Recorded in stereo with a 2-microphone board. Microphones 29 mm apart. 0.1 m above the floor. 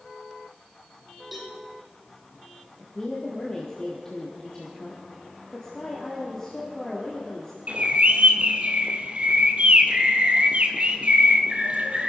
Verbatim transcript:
We at the Mermaid stayed tuned, answered Trot. But Sky Island is so far away from the sea.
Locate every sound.
1.3 s a cowbell: centre (ahead or behind), 4.5 m
2.8 s a woman speaking: 25° left (ahead or behind), 3 m
7.7 s a bird: 45° right (ahead or behind), 1.9 m